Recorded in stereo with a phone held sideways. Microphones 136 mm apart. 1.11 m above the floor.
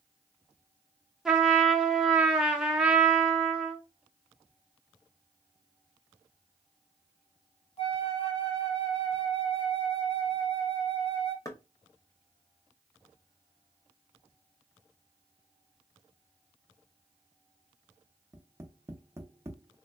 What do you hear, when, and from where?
1.2 s a trumpet: 5° right (ahead or behind), 0.8 m
7.8 s a flute: 55° left (ahead or behind), 2 m
11.4 s knocking: 25° left (ahead or behind), 0.7 m
18.3 s tapping: 20° right (ahead or behind), 0.6 m